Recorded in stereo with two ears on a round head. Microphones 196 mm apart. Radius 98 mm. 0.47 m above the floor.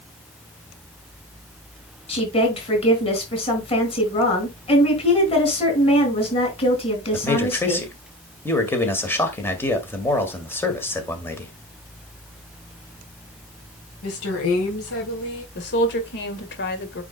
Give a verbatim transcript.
She begged forgiveness for some fancied wrong, and repeated that a certain man was not guilty of dishonesty. But Major Tracy, you are giving us a shocking idea of the morals in the service, said one lady. Mister Ames, I believe? The soldier came to try the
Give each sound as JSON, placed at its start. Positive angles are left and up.
{"t": 2.1, "sound": "a woman speaking", "side_deg": 25, "distance_m": 4.5}
{"t": 7.1, "sound": "a man speaking", "side_deg": 10, "distance_m": 2.0}
{"t": 14.0, "sound": "a woman speaking", "side_deg": 70, "distance_m": 3.5}
{"t": 15.6, "sound": "a woman speaking", "side_deg": 50, "distance_m": 2.0}